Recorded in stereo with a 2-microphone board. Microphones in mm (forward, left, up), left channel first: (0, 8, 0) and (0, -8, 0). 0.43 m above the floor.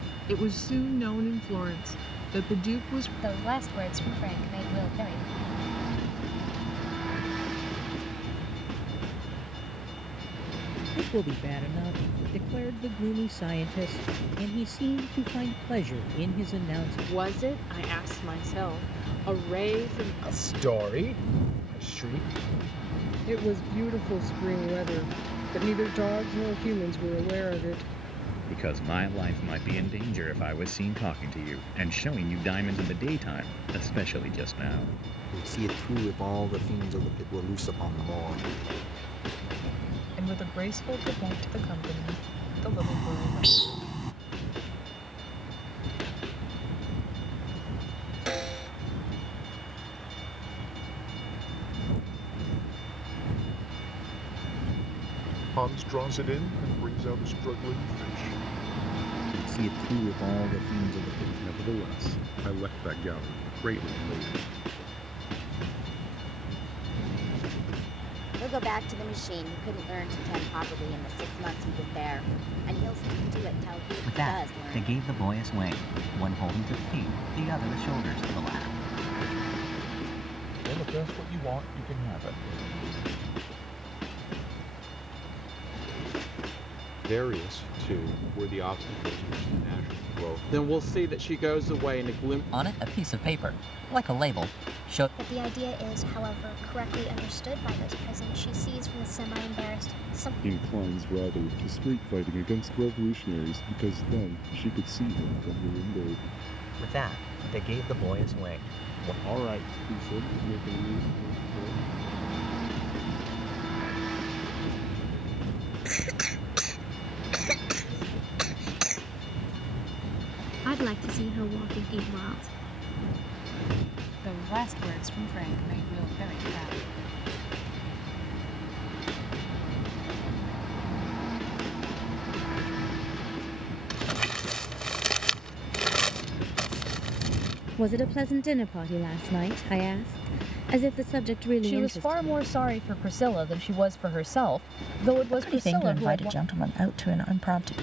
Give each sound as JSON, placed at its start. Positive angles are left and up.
{"t": 0.3, "sound": "a woman speaking", "side_deg": 80}
{"t": 3.2, "sound": "a woman speaking", "side_deg": 40}
{"t": 11.0, "sound": "a man speaking", "side_deg": 5}
{"t": 17.1, "sound": "a woman speaking", "side_deg": 20}
{"t": 20.2, "sound": "a man speaking", "side_deg": -50}
{"t": 23.3, "sound": "a woman speaking", "side_deg": -10}
{"t": 28.5, "sound": "a man speaking", "side_deg": 80}
{"t": 35.3, "sound": "a man speaking", "side_deg": 0}
{"t": 40.2, "sound": "a woman speaking", "side_deg": 60}
{"t": 42.8, "sound": "a bird", "side_deg": 20}
{"t": 48.3, "sound": "a snare drum", "side_deg": -30}
{"t": 55.6, "sound": "a man speaking", "side_deg": 0}
{"t": 59.3, "sound": "a man speaking", "side_deg": 65}
{"t": 61.4, "sound": "a man speaking", "side_deg": -35}
{"t": 68.4, "sound": "a woman speaking", "side_deg": 5}
{"t": 74.0, "sound": "a man speaking", "side_deg": 60}
{"t": 80.7, "sound": "a woman speaking", "side_deg": -10}
{"t": 87.1, "sound": "a man speaking", "side_deg": 0}
{"t": 90.5, "sound": "a woman speaking", "side_deg": 5}
{"t": 92.5, "sound": "a man speaking", "side_deg": -60}
{"t": 95.2, "sound": "a woman speaking", "side_deg": -35}
{"t": 100.4, "sound": "a man speaking", "side_deg": 5}
{"t": 106.8, "sound": "a man speaking", "side_deg": 30}
{"t": 109.2, "sound": "a man speaking", "side_deg": 40}
{"t": 115.8, "sound": "a cough", "side_deg": -35}
{"t": 120.7, "sound": "a woman speaking", "side_deg": -70}
{"t": 124.2, "sound": "a woman speaking", "side_deg": 50}
{"t": 133.9, "sound": "crumpling", "side_deg": 40}
{"t": 137.8, "sound": "a woman speaking", "side_deg": 60}
{"t": 141.6, "sound": "a woman speaking", "side_deg": 0}
{"t": 145.3, "sound": "a woman speaking", "side_deg": -10}